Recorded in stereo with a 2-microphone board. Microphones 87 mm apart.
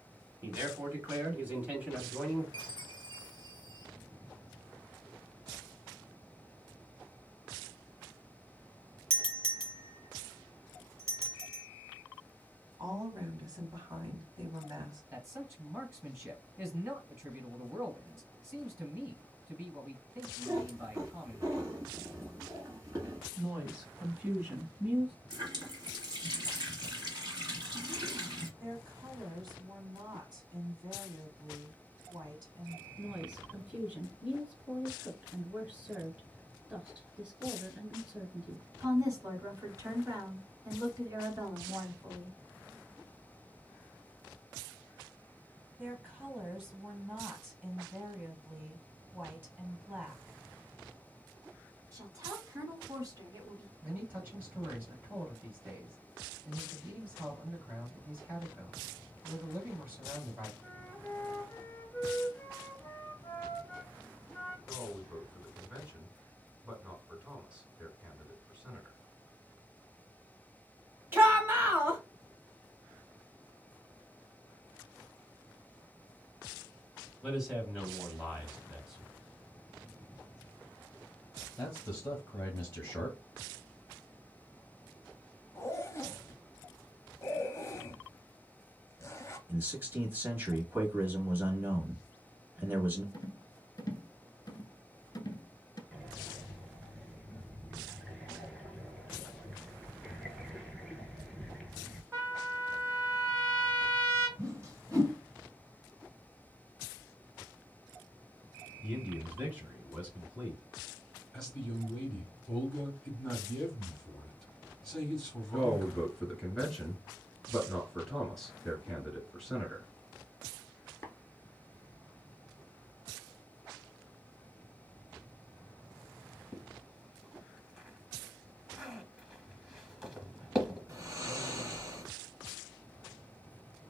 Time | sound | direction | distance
0.4 | a man speaking | 30° right (ahead or behind) | 1.1 m
2.5 | a chime | 55° right (ahead or behind) | 0.7 m
9.1 | a doorbell | 30° right (ahead or behind) | 1.6 m
12.8 | a woman speaking | 45° right (ahead or behind) | 1.3 m
15.1 | a man speaking | 30° right (ahead or behind) | 1.4 m
20.4 | a cat meowing | 40° right (ahead or behind) | 1.4 m
23.4 | a woman speaking | 20° right (ahead or behind) | 1.7 m
25.3 | a running tap | 55° right (ahead or behind) | 1.5 m
28.6 | a woman speaking | 50° right (ahead or behind) | 1.6 m
33.0 | a woman speaking | 15° right (ahead or behind) | 1.4 m
38.8 | a woman speaking | 40° right (ahead or behind) | 1.6 m
45.8 | a woman speaking | 20° right (ahead or behind) | 1.4 m
51.9 | a woman speaking | 45° right (ahead or behind) | 1.4 m
53.8 | a man speaking | 20° right (ahead or behind) | 1.3 m
60.6 | a flute | 25° left (ahead or behind) | 1.3 m
64.7 | a man speaking | 15° right (ahead or behind) | 1.5 m
71.1 | a shout | 25° right (ahead or behind) | 1.0 m
77.2 | a man speaking | 5° right (ahead or behind) | 1.3 m
81.6 | a man speaking | 20° left (ahead or behind) | 1.4 m
85.5 | a zipper | 35° left (ahead or behind) | 0.5 m
89.5 | a man speaking | 25° right (ahead or behind) | 1.1 m
93.1 | a rattle | 50° left (ahead or behind) | 0.5 m
95.9 | breathing | centre (ahead or behind) | 0.7 m
102.1 | a trumpet | 25° right (ahead or behind) | 1.5 m
104.4 | a whoosh | 35° right (ahead or behind) | 1.8 m
108.8 | a man speaking | 15° right (ahead or behind) | 1.3 m
111.3 | a man speaking | 10° left (ahead or behind) | 1.6 m
115.5 | a man speaking | 5° left (ahead or behind) | 1.5 m
121.0 | tapping | 30° left (ahead or behind) | 0.6 m
126.5 | a zipper | 10° right (ahead or behind) | 0.8 m
130.9 | snoring | 40° right (ahead or behind) | 0.7 m